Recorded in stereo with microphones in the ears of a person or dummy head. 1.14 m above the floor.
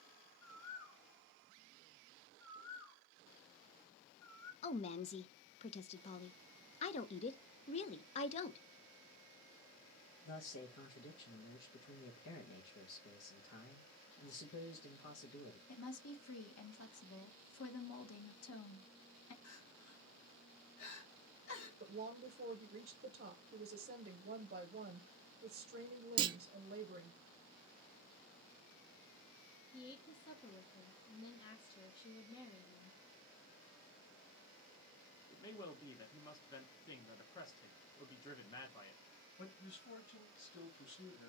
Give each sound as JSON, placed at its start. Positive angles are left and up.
{"t": 0.4, "sound": "a bird", "side_deg": 85, "distance_m": 1.4}
{"t": 4.6, "sound": "a woman speaking", "side_deg": 35, "distance_m": 0.6}
{"t": 10.2, "sound": "a man speaking", "side_deg": 65, "distance_m": 1.0}
{"t": 15.7, "sound": "a woman speaking", "side_deg": 70, "distance_m": 1.2}
{"t": 19.4, "sound": "crying", "side_deg": 60, "distance_m": 2.5}
{"t": 21.8, "sound": "a woman speaking", "side_deg": -45, "distance_m": 0.9}
{"t": 26.2, "sound": "a clunk", "side_deg": -25, "distance_m": 0.6}
{"t": 29.7, "sound": "a woman speaking", "side_deg": 25, "distance_m": 0.8}
{"t": 35.3, "sound": "a man speaking", "side_deg": 20, "distance_m": 1.0}
{"t": 39.4, "sound": "a man speaking", "side_deg": 60, "distance_m": 1.9}